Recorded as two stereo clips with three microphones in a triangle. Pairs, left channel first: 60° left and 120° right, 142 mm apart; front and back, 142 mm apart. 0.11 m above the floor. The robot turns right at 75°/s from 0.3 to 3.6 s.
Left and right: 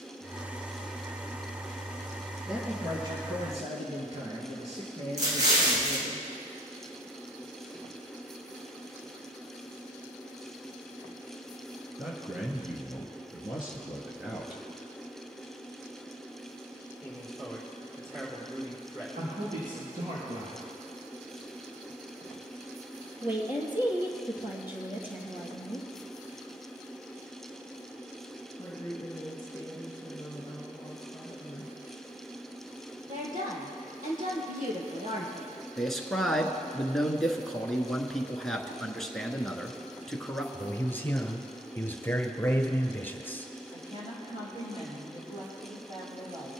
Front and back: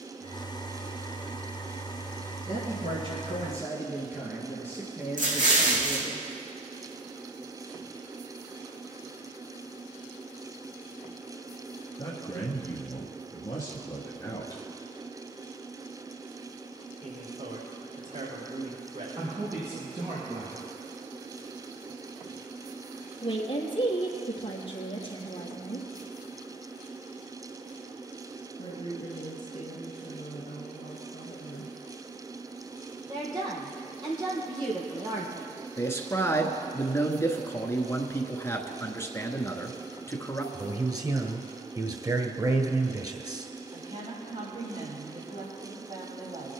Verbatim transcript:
That departure coincided in time with a sick man and his son. Not Grandview. It must have flooded out. Aiming forward, a terrible brooding threat. I'm hoping some dark light. Wait and see, replied Julia tantalizingly. They're done, and done beautifully, aren't they? They ascribe the known difficulty one people have to understand another to corrupt. Though he was young, he was very brave and ambitious.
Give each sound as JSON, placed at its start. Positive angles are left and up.
{"t": 2.5, "sound": "a man speaking", "azimuth_deg": 160, "distance_m": 2.5}
{"t": 5.2, "sound": "an explosion", "azimuth_deg": -155, "distance_m": 4.0}
{"t": 12.0, "sound": "a man speaking", "azimuth_deg": -45, "distance_m": 1.4}
{"t": 17.0, "sound": "a man speaking", "azimuth_deg": 175, "distance_m": 5.5}
{"t": 19.2, "sound": "a man speaking", "azimuth_deg": -135, "distance_m": 4.5}
{"t": 23.2, "sound": "a woman speaking", "azimuth_deg": -45, "distance_m": 2.5}
{"t": 28.6, "sound": "a woman speaking", "azimuth_deg": -5, "distance_m": 3.0}
{"t": 33.1, "sound": "a woman speaking", "azimuth_deg": -125, "distance_m": 3.5}
{"t": 35.8, "sound": "a man speaking", "azimuth_deg": -25, "distance_m": 1.1}
{"t": 40.5, "sound": "a man speaking", "azimuth_deg": 130, "distance_m": 1.5}
{"t": 43.7, "sound": "a woman speaking", "azimuth_deg": -165, "distance_m": 6.0}